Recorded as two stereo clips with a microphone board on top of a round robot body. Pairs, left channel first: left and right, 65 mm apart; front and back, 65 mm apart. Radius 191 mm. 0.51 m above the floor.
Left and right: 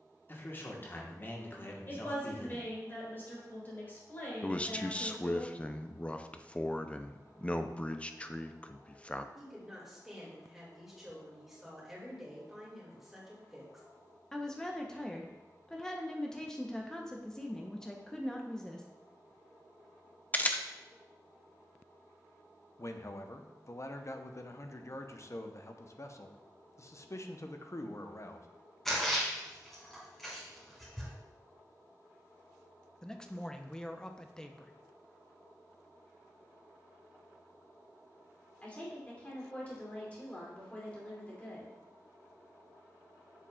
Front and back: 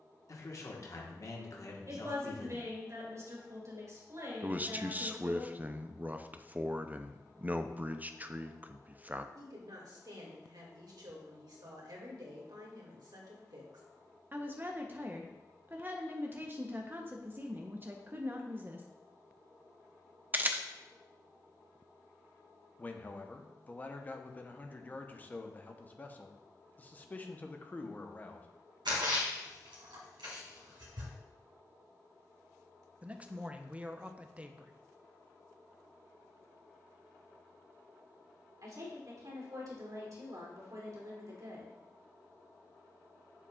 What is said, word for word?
After a short time, the man declared It himself was in beaten. May that Mister Fulton It explained was too that his swift late and rough to ford, and no bridge tree could be found. He could not stand to have these children he saw every day find him in such a fix. I was rather tired, but had an invitation to a concert this evening which I could not resist. When, however, the latter got within a hundred yards or so of the helpless vessel, the suspicions of the crew were aroused. The next morning we are up at daybreak. I take it they can't afford to delay too long before they deliver the good.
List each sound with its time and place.
0.3 s a man speaking: 35° left, 1.4 m
1.9 s a woman speaking: 145° left, 3 m
4.4 s a man speaking: 145° left, 0.7 m
9.3 s a woman speaking: 175° right, 2 m
14.3 s a woman speaking: 160° left, 1.0 m
20.3 s a camera shutter: 135° left, 0.8 m
22.8 s a man speaking: 60° left, 1.0 m
28.9 s a splash: 175° left, 1.5 m
33.0 s a man speaking: 150° left, 0.8 m
38.6 s a woman speaking: 155° left, 2.5 m